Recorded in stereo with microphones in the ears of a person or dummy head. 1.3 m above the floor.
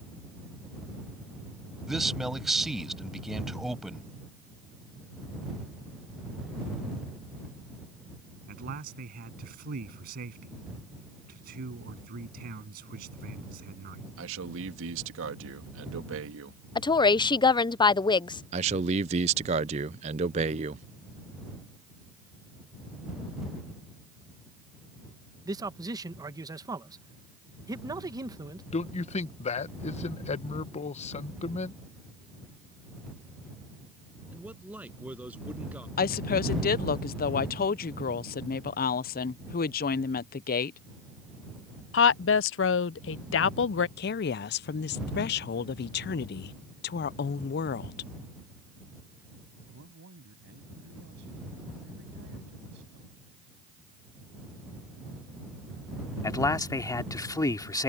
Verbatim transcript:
This Melek seized and began to open. At last they had to flee for safety, to two or three towns which the Vandals had not. I shall leave these to guard you, and obey you. A Tory, she governed by the Whigs. I shall leave these to guard you, and obey you. This opposition argues as follows. Hypnotic influence... Don't you think that is an admirable sentiment? And what like were those wooden goblins? I suppose it did look as though I told you, girl, said Mabel Allison, who had joined them at the gate. Pot Best rode a dapple gray... Carry us from this threshold of eternity to our own world. At last they had to flee for safety.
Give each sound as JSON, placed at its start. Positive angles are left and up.
{"t": 1.9, "sound": "a man speaking", "side_deg": 0}
{"t": 8.5, "sound": "a man speaking", "side_deg": -55}
{"t": 14.2, "sound": "a man speaking", "side_deg": -70}
{"t": 16.8, "sound": "a woman speaking", "side_deg": 20}
{"t": 18.5, "sound": "a man speaking", "side_deg": -30}
{"t": 25.4, "sound": "a man speaking", "side_deg": -20}
{"t": 28.7, "sound": "a man speaking", "side_deg": 30}
{"t": 34.3, "sound": "a man speaking", "side_deg": -10}
{"t": 36.0, "sound": "a woman speaking", "side_deg": 45}
{"t": 41.9, "sound": "a woman speaking", "side_deg": 60}
{"t": 44.0, "sound": "a woman speaking", "side_deg": 50}
{"t": 49.6, "sound": "a man speaking", "side_deg": -75}
{"t": 56.2, "sound": "a man speaking", "side_deg": 15}